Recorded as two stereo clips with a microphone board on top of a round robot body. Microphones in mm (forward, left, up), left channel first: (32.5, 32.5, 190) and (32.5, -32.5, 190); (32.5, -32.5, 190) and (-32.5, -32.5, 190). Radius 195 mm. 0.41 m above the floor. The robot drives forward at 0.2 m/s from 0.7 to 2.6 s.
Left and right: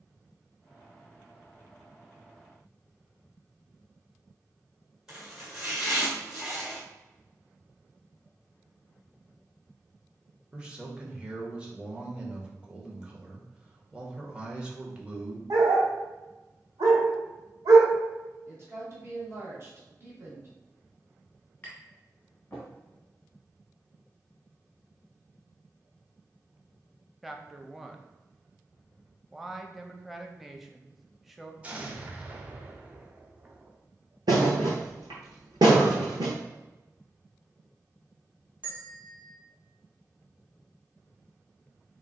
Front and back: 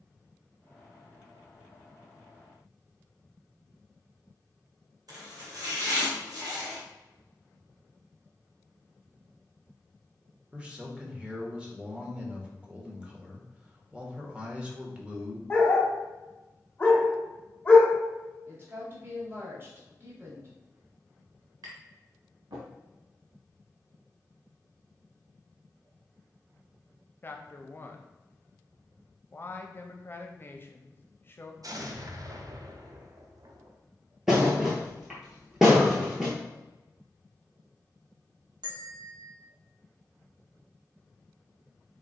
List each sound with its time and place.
5.1 s chopping: 175° right, 2.0 m
10.5 s a man speaking: 130° right, 1.1 m
15.5 s a dog barking: 65° right, 0.9 m
18.5 s a woman speaking: 135° right, 1.7 m
21.6 s tapping: 160° left, 0.7 m
27.2 s a man speaking: 5° right, 0.8 m
31.6 s an explosion: 155° right, 0.7 m
34.3 s a thud: 95° right, 0.6 m
38.6 s a bell: 160° right, 0.9 m